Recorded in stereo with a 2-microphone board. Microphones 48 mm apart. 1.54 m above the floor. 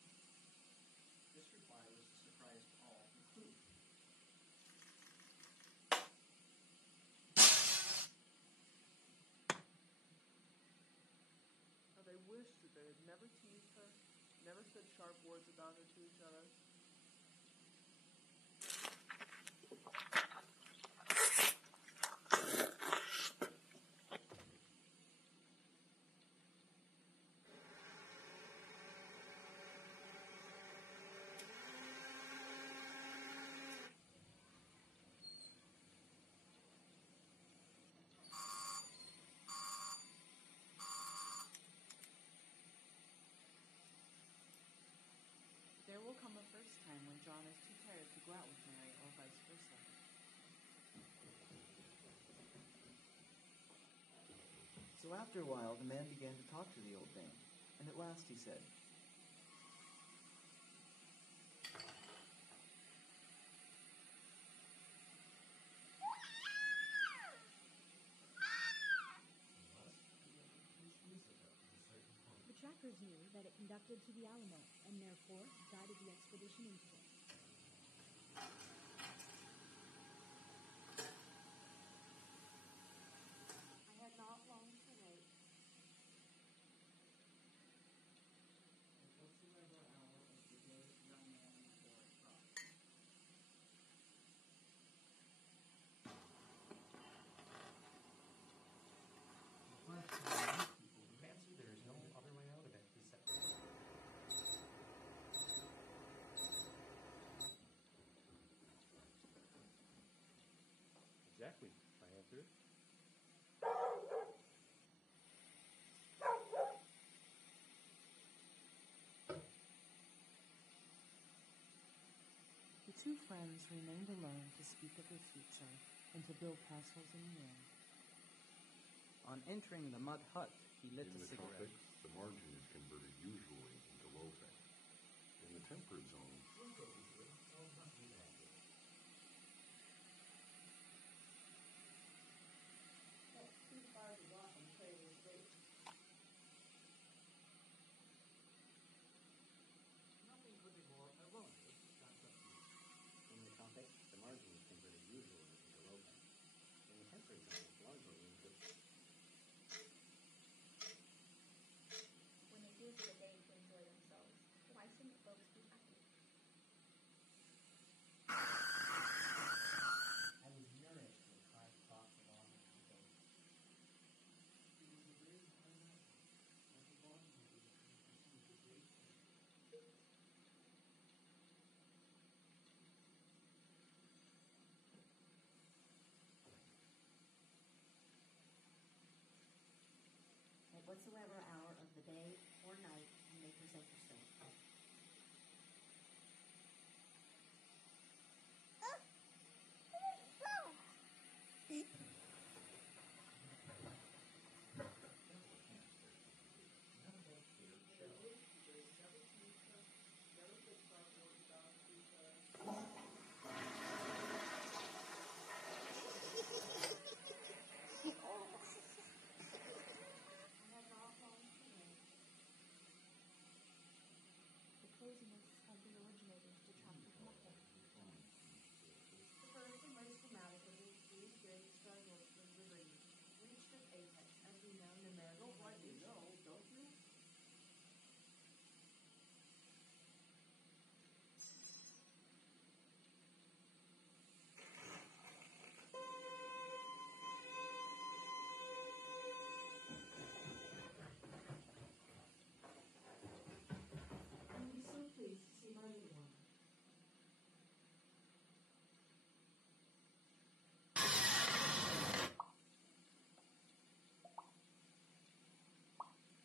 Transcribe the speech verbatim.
This reply was a surprise to all, including how they wished that they had never teased her, never said sharp words about her to each other. There will come a first time when John is too tired to go out with Mary, or vice versa. So after a while, the man began to talk to the old dame, and at last he said, The trackers knew that it conducted to the Alamo, and therefore guided the expedition into it. I had not long to wait. Whatsoever hour of the day young man before it crossed. There is no other way out of it except exactly. I answered. The two friends remained alone to speak of their future and to build castles in the air. On entering the mud hut, he lit a cigarette. In the tropics, the margin is converted usually into loafing. In the temperate zone, that's too far to walk and play with weight. Nothing could be more erroneous than that. In the tropics, the margin is converted usually into loafing. In the temperate zone, largely into use of the day to enjoy themselves. Why shouldn't folks be happy? I was nourished with high thoughts along with people. It was a very high night. I was born to be the great thing. At whatsoever hour of the day or night you may present yourself. Coziness had been originated to tropic nothing. The first and most dramatic of these three great star norsemen released reached its apex as we know in America. Don't like you know, don't you?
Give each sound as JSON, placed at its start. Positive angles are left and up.
{"t": 1.3, "sound": "a man speaking", "side_deg": -35, "distance_m": 9.0}
{"t": 3.6, "sound": "ticking", "side_deg": 70, "distance_m": 3.5}
{"t": 5.9, "sound": "breaking glass", "side_deg": -15, "distance_m": 0.9}
{"t": 7.4, "sound": "breaking glass", "side_deg": -35, "distance_m": 0.7}
{"t": 9.5, "sound": "chopping", "side_deg": 0, "distance_m": 0.6}
{"t": 12.0, "sound": "a woman speaking", "side_deg": 0, "distance_m": 1.0}
{"t": 18.6, "sound": "chewing", "side_deg": 5, "distance_m": 0.5}
{"t": 24.3, "sound": "a gunshot", "side_deg": -20, "distance_m": 0.6}
{"t": 27.4, "sound": "a blender", "side_deg": -70, "distance_m": 1.4}
{"t": 34.0, "sound": "a squeak", "side_deg": -30, "distance_m": 5.5}
{"t": 38.3, "sound": "a doorbell", "side_deg": 10, "distance_m": 2.0}
{"t": 41.5, "sound": "crushing", "side_deg": 55, "distance_m": 0.7}
{"t": 45.8, "sound": "a woman speaking", "side_deg": -65, "distance_m": 1.2}
{"t": 50.9, "sound": "footsteps", "side_deg": 25, "distance_m": 2.0}
{"t": 55.0, "sound": "a man speaking", "side_deg": 80, "distance_m": 1.3}
{"t": 61.6, "sound": "dishes clattering", "side_deg": -5, "distance_m": 3.5}
{"t": 66.0, "sound": "a baby crying", "side_deg": 15, "distance_m": 1.3}
{"t": 69.4, "sound": "a man speaking", "side_deg": -85, "distance_m": 7.5}
{"t": 72.5, "sound": "a woman speaking", "side_deg": -25, "distance_m": 0.6}
{"t": 77.3, "sound": "a dropped coin", "side_deg": -35, "distance_m": 3.5}
{"t": 83.9, "sound": "a woman speaking", "side_deg": -75, "distance_m": 2.5}
{"t": 89.0, "sound": "a woman speaking", "side_deg": -65, "distance_m": 8.0}
{"t": 91.0, "sound": "a woman speaking", "side_deg": -85, "distance_m": 7.5}
{"t": 92.6, "sound": "a clink", "side_deg": 20, "distance_m": 1.1}
{"t": 96.0, "sound": "tearing paper", "side_deg": -15, "distance_m": 1.3}
{"t": 99.7, "sound": "a man speaking", "side_deg": 40, "distance_m": 9.0}
{"t": 101.1, "sound": "a man speaking", "side_deg": 20, "distance_m": 3.5}
{"t": 103.3, "sound": "an alarm", "side_deg": 80, "distance_m": 3.0}
{"t": 107.6, "sound": "footsteps", "side_deg": 65, "distance_m": 4.0}
{"t": 111.3, "sound": "a man speaking", "side_deg": 20, "distance_m": 0.6}
{"t": 113.6, "sound": "a dog barking", "side_deg": 5, "distance_m": 1.4}
{"t": 119.3, "sound": "tapping", "side_deg": -50, "distance_m": 2.5}
{"t": 122.9, "sound": "a woman speaking", "side_deg": -85, "distance_m": 0.7}
{"t": 129.2, "sound": "a man speaking", "side_deg": 65, "distance_m": 0.5}
{"t": 131.0, "sound": "a man speaking", "side_deg": 55, "distance_m": 1.7}
{"t": 136.6, "sound": "a man speaking", "side_deg": -85, "distance_m": 7.0}
{"t": 143.3, "sound": "a woman speaking", "side_deg": -85, "distance_m": 3.5}
{"t": 145.5, "sound": "chewing", "side_deg": 10, "distance_m": 0.5}
{"t": 150.2, "sound": "a man speaking", "side_deg": 55, "distance_m": 2.0}
{"t": 153.3, "sound": "a man speaking", "side_deg": -85, "distance_m": 1.8}
{"t": 157.5, "sound": "ticking", "side_deg": -45, "distance_m": 1.8}
{"t": 162.5, "sound": "a woman speaking", "side_deg": -80, "distance_m": 3.0}
{"t": 168.3, "sound": "a scream", "side_deg": 60, "distance_m": 1.0}
{"t": 170.4, "sound": "a man speaking", "side_deg": -50, "distance_m": 9.5}
{"t": 174.8, "sound": "a man speaking", "side_deg": -75, "distance_m": 8.5}
{"t": 179.7, "sound": "a cowbell", "side_deg": -45, "distance_m": 1.8}
{"t": 184.9, "sound": "a snare drum", "side_deg": -55, "distance_m": 5.0}
{"t": 186.4, "sound": "a gunshot", "side_deg": -45, "distance_m": 7.5}
{"t": 190.7, "sound": "a woman speaking", "side_deg": 45, "distance_m": 4.0}
{"t": 194.4, "sound": "knocking", "side_deg": -75, "distance_m": 9.5}
{"t": 198.8, "sound": "a child speaking", "side_deg": -15, "distance_m": 0.6}
{"t": 201.9, "sound": "boiling", "side_deg": 40, "distance_m": 6.5}
{"t": 205.3, "sound": "a man speaking", "side_deg": -55, "distance_m": 8.0}
{"t": 207.9, "sound": "a woman speaking", "side_deg": -35, "distance_m": 7.5}
{"t": 212.5, "sound": "a toilet flushing", "side_deg": 10, "distance_m": 2.0}
{"t": 215.9, "sound": "laughter", "side_deg": -65, "distance_m": 0.6}
{"t": 220.6, "sound": "a woman speaking", "side_deg": -45, "distance_m": 5.0}
{"t": 224.8, "sound": "a woman speaking", "side_deg": -25, "distance_m": 1.1}
{"t": 226.8, "sound": "a man speaking", "side_deg": 90, "distance_m": 5.0}
{"t": 229.4, "sound": "a woman speaking", "side_deg": 30, "distance_m": 4.0}
{"t": 235.4, "sound": "a man speaking", "side_deg": -40, "distance_m": 2.0}
{"t": 241.4, "sound": "a bell", "side_deg": 40, "distance_m": 2.5}
{"t": 244.6, "sound": "crumpling", "side_deg": -85, "distance_m": 6.5}
{"t": 245.9, "sound": "a violin", "side_deg": 70, "distance_m": 4.0}
{"t": 249.9, "sound": "footsteps", "side_deg": 25, "distance_m": 8.5}
{"t": 254.5, "sound": "a woman speaking", "side_deg": -85, "distance_m": 4.5}
{"t": 261.0, "sound": "sawing", "side_deg": -25, "distance_m": 0.9}
{"t": 262.4, "sound": "a pop", "side_deg": -50, "distance_m": 1.3}